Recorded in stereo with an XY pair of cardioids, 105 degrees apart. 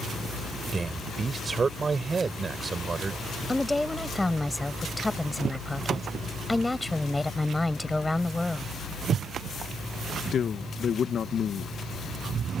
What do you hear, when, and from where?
0.7 s a man speaking: 30° right
3.5 s a woman speaking: 10° left
10.3 s a man speaking: 50° left